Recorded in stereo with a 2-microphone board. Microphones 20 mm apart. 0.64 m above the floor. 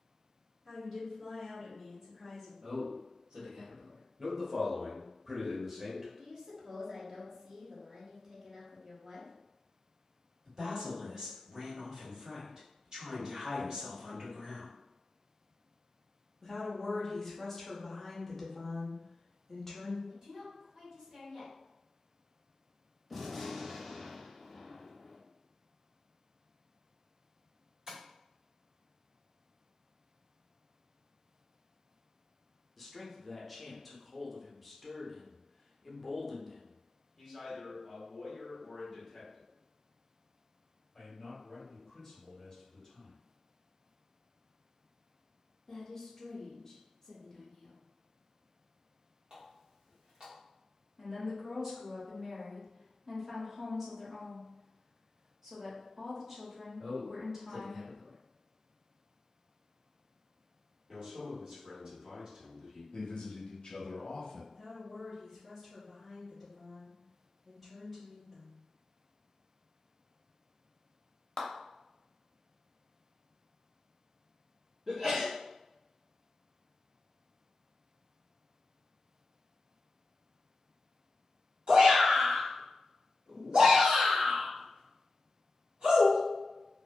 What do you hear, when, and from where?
0.7 s a woman speaking: 10° right (ahead or behind), 1.8 m
2.6 s a man speaking: 45° right (ahead or behind), 1.0 m
4.2 s a man speaking: 10° right (ahead or behind), 0.7 m
6.2 s a woman speaking: 25° right (ahead or behind), 0.9 m
10.4 s a woman speaking: 35° right (ahead or behind), 1.6 m
16.4 s a woman speaking: 20° left (ahead or behind), 0.7 m
20.1 s a woman speaking: 20° right (ahead or behind), 1.7 m
23.1 s a gunshot: centre (ahead or behind), 0.7 m
27.9 s tapping: 25° right (ahead or behind), 1.7 m
32.8 s a man speaking: centre (ahead or behind), 0.6 m
37.2 s a man speaking: 20° left (ahead or behind), 1.2 m
40.9 s a man speaking: 30° left (ahead or behind), 1.3 m
45.7 s a woman speaking: 15° left (ahead or behind), 0.6 m
49.3 s a running tap: 40° right (ahead or behind), 1.2 m
51.0 s a woman speaking: 20° right (ahead or behind), 0.8 m
56.8 s a man speaking: 5° right (ahead or behind), 1.7 m
60.9 s a man speaking: 35° right (ahead or behind), 1.5 m
62.9 s a man speaking: 45° left (ahead or behind), 0.7 m
64.5 s a woman speaking: 10° right (ahead or behind), 0.9 m
71.4 s a clap: 50° left (ahead or behind), 0.6 m
74.9 s a sneeze: 25° right (ahead or behind), 1.1 m
81.7 s a shout: 50° right (ahead or behind), 1.2 m